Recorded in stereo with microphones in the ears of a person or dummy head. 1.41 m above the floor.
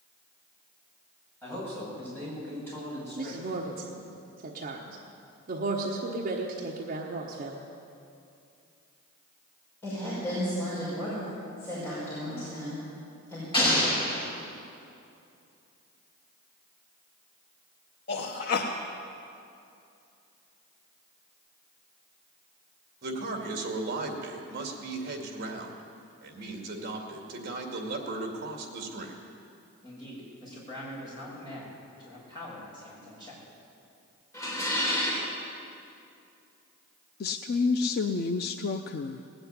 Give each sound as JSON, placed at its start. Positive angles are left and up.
{"t": 1.4, "sound": "a man speaking", "side_deg": 15, "distance_m": 8.0}
{"t": 3.2, "sound": "a woman speaking", "side_deg": -45, "distance_m": 1.3}
{"t": 9.8, "sound": "a woman speaking", "side_deg": 15, "distance_m": 5.5}
{"t": 13.5, "sound": "an explosion", "side_deg": 30, "distance_m": 5.5}
{"t": 18.1, "sound": "a man speaking", "side_deg": 55, "distance_m": 1.2}
{"t": 23.0, "sound": "a man speaking", "side_deg": -50, "distance_m": 2.5}
{"t": 29.8, "sound": "a man speaking", "side_deg": 20, "distance_m": 7.0}
{"t": 34.3, "sound": "dishes clattering", "side_deg": 15, "distance_m": 3.0}
{"t": 37.2, "sound": "a woman speaking", "side_deg": 55, "distance_m": 0.5}